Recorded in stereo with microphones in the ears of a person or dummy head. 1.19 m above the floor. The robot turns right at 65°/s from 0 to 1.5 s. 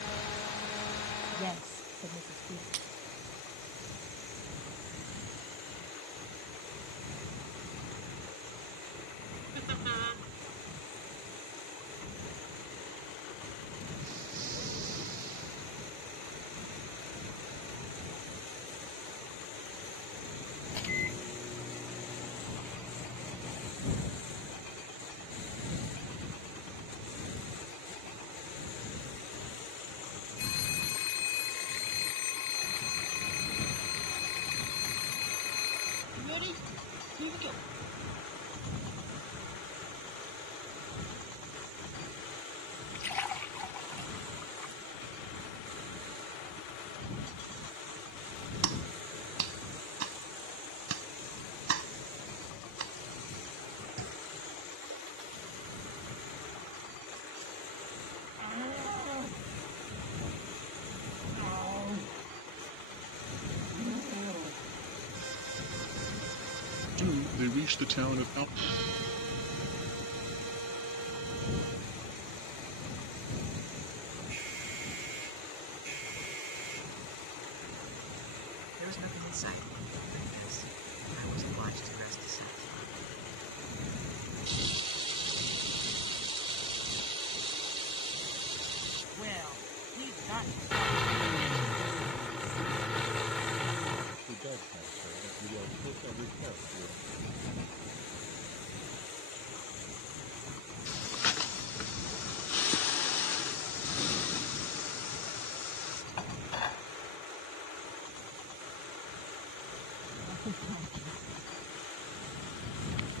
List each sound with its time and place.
1.3 s a woman speaking: centre (ahead or behind); by 2.6 s 10° right (ahead or behind)
2.7 s breaking glass: 45° right (ahead or behind)
9.5 s laughter: 45° right (ahead or behind)
14.0 s an explosion: 45° right (ahead or behind)
20.7 s a microwave: 10° left (ahead or behind)
30.4 s a phone ringing: 65° left (ahead or behind)
36.1 s a child speaking: 25° right (ahead or behind)
43.0 s a splash: 10° left (ahead or behind)
48.6 s a clap: 75° right (ahead or behind)
54.0 s dishes clattering: 70° right (ahead or behind)
58.4 s a shout: 30° right (ahead or behind)
65.2 s an alarm: 70° right (ahead or behind)
67.0 s a man speaking: 70° right (ahead or behind)
68.6 s a violin: 75° right (ahead or behind)
74.3 s an alarm: 50° right (ahead or behind)
78.8 s a man speaking: 75° right (ahead or behind)
84.5 s frying: 30° right (ahead or behind)
89.1 s a woman speaking: 10° right (ahead or behind)
90.7 s a drill: 5° left (ahead or behind)
94.3 s a man speaking: 25° right (ahead or behind)
100.9 s breathing: 10° left (ahead or behind)
106.2 s dishes clattering: 30° left (ahead or behind)
110.2 s a crack: 30° right (ahead or behind)